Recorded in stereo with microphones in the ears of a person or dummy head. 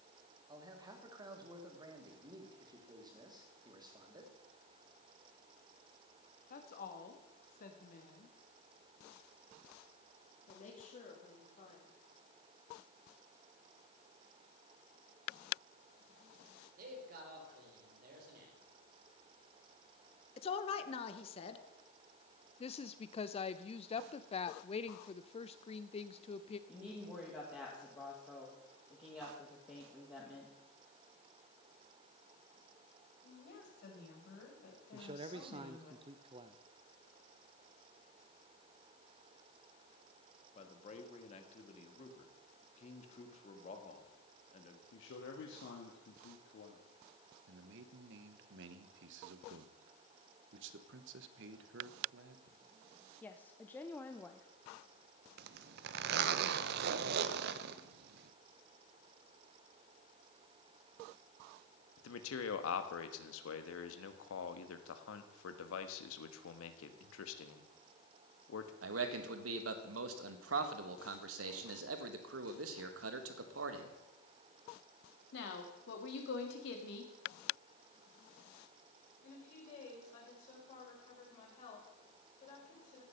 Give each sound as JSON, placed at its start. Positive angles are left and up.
{"t": 0.5, "sound": "a man speaking", "side_deg": -20, "distance_m": 1.9}
{"t": 6.5, "sound": "a woman speaking", "side_deg": 50, "distance_m": 1.6}
{"t": 10.5, "sound": "a woman speaking", "side_deg": 40, "distance_m": 2.5}
{"t": 16.8, "sound": "a man speaking", "side_deg": -55, "distance_m": 3.5}
{"t": 20.4, "sound": "a woman speaking", "side_deg": 35, "distance_m": 0.9}
{"t": 22.6, "sound": "a woman speaking", "side_deg": 30, "distance_m": 0.5}
{"t": 26.7, "sound": "a woman speaking", "side_deg": 20, "distance_m": 2.5}
{"t": 33.2, "sound": "a woman speaking", "side_deg": 60, "distance_m": 4.5}
{"t": 34.9, "sound": "a man speaking", "side_deg": -25, "distance_m": 0.5}
{"t": 40.5, "sound": "a man speaking", "side_deg": 40, "distance_m": 1.5}
{"t": 44.9, "sound": "a man speaking", "side_deg": 70, "distance_m": 1.2}
{"t": 47.5, "sound": "a man speaking", "side_deg": -65, "distance_m": 0.8}
{"t": 53.2, "sound": "a woman speaking", "side_deg": 10, "distance_m": 0.6}
{"t": 55.4, "sound": "a zipper", "side_deg": -60, "distance_m": 0.5}
{"t": 62.0, "sound": "a man speaking", "side_deg": 85, "distance_m": 1.1}
{"t": 68.8, "sound": "a man speaking", "side_deg": -65, "distance_m": 1.3}
{"t": 75.3, "sound": "a woman speaking", "side_deg": 65, "distance_m": 1.9}
{"t": 79.2, "sound": "a woman speaking", "side_deg": 40, "distance_m": 4.0}